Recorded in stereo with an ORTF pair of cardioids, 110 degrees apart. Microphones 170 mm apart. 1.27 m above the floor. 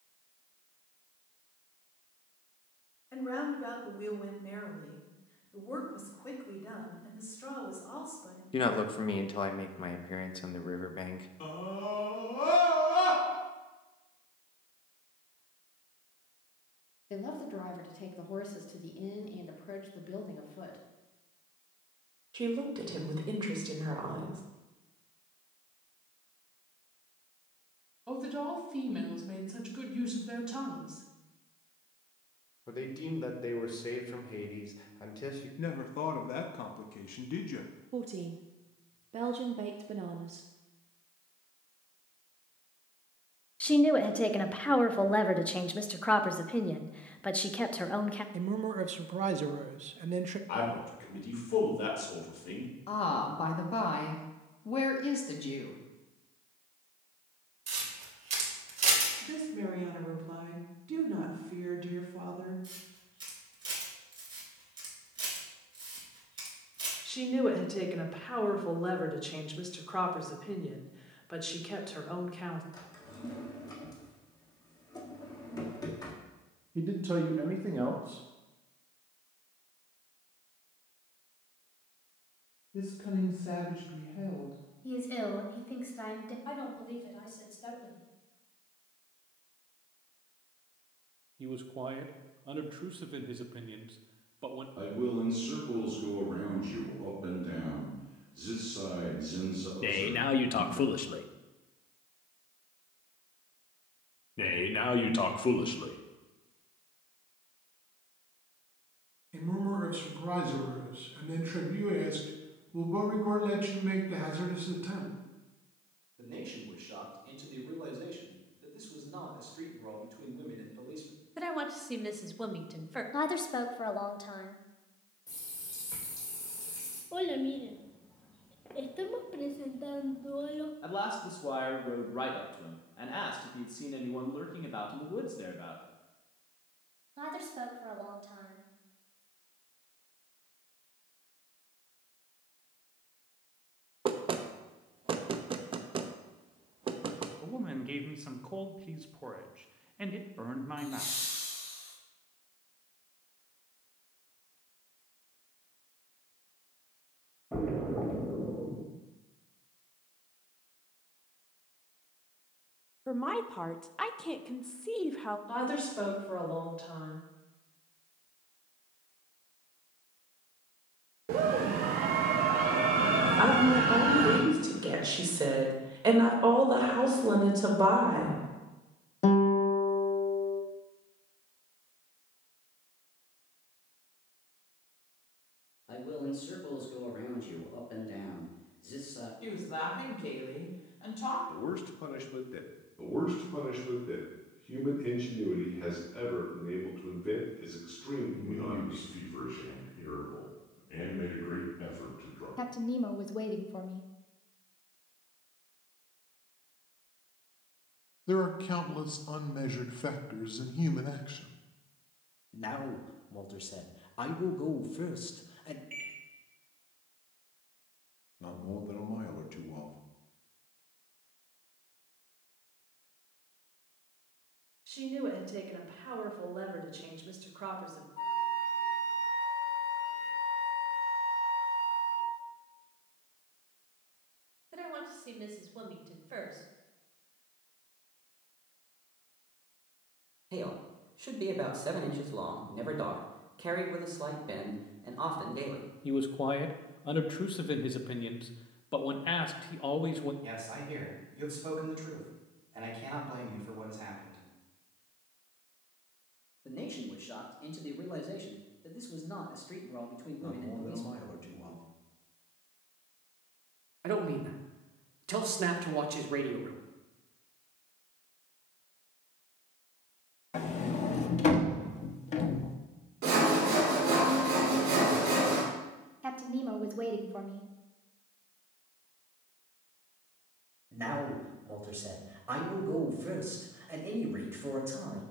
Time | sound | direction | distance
3.1 | a woman speaking | 15° left | 2.5 m
8.5 | a man speaking | 30° left | 0.7 m
11.4 | a scream | 50° left | 2 m
17.1 | a woman speaking | 50° left | 1.2 m
22.3 | a woman speaking | 30° right | 1.9 m
28.1 | a woman speaking | 5° right | 2.5 m
32.7 | a man speaking | 25° left | 1.3 m
35.6 | a man speaking | 60° left | 0.6 m
37.9 | a woman speaking | 40° right | 0.6 m
43.6 | a woman speaking | 10° left | 0.7 m
48.3 | a man speaking | 45° right | 0.7 m
50.5 | a man speaking | 70° left | 2.0 m
52.9 | a woman speaking | 35° left | 1.0 m
57.7 | a camera shutter | 45° right | 3 m
59.2 | a woman speaking | 45° right | 2.5 m
62.6 | a camera shutter | 30° right | 3.5 m
67.0 | a woman speaking | 5° left | 1.4 m
72.7 | a drawer | 20° left | 1.7 m
76.8 | a man speaking | 15° right | 0.8 m
82.7 | a woman speaking | 55° left | 1.4 m
84.8 | a woman speaking | 15° left | 1.9 m
86.5 | a woman speaking | 30° left | 2.5 m
91.4 | a man speaking | 30° right | 0.8 m
94.8 | a man speaking | 30° right | 2.0 m
99.8 | a man speaking | 55° left | 0.7 m
104.4 | a man speaking | 30° left | 0.9 m
109.3 | a man speaking | 10° right | 2.5 m
116.2 | a man speaking | 70° right | 3 m
121.4 | a woman speaking | straight ahead | 1.0 m
123.1 | a woman speaking | 25° left | 0.8 m
125.3 | a running tap | 25° left | 3 m
127.1 | a child speaking | 5° left | 0.7 m
130.8 | a man speaking | 25° left | 0.9 m
137.2 | a woman speaking | 40° right | 2 m
144.1 | knocking | 30° right | 0.6 m
147.4 | a man speaking | 5° right | 0.7 m
150.8 | laughter | 40° left | 3.5 m
157.5 | a splash | 5° left | 2.5 m
163.1 | a woman speaking | 5° left | 0.5 m
165.5 | a woman speaking | 10° left | 2.5 m
171.3 | a scream | 65° right | 0.6 m
173.4 | a woman speaking | 25° right | 1.8 m
179.2 | a guitar | 45° left | 0.8 m
185.9 | a man speaking | 55° left | 1.5 m
189.4 | a woman speaking | 40° left | 3.5 m
191.5 | a man speaking | 70° left | 0.9 m
193.0 | a man speaking | 5° left | 3.5 m
198.3 | a man speaking | 60° left | 3 m
202.6 | a woman speaking | 25° left | 0.7 m
208.3 | a man speaking | 30° left | 0.8 m
212.5 | a man speaking | 35° left | 0.9 m
215.9 | a microwave | 55° right | 1.3 m
218.4 | a man speaking | 70° left | 1.1 m
224.9 | a woman speaking | 70° right | 1.6 m
228.2 | a flute | 65° left | 1.6 m
234.7 | a woman speaking | 50° right | 1.6 m
240.5 | a man speaking | 25° right | 1.6 m
246.0 | a man speaking | 30° left | 0.8 m
250.4 | a man speaking | 35° right | 3.5 m
256.6 | a man speaking | 15° left | 1.2 m
260.4 | a man speaking | 15° left | 1.9 m
264.0 | a man speaking | 70° right | 1.2 m
270.5 | a sliding door | 45° left | 0.7 m
273.2 | sawing | 70° right | 2.5 m
276.2 | a woman speaking | 10° right | 1.2 m
280.9 | a man speaking | 15° right | 2.5 m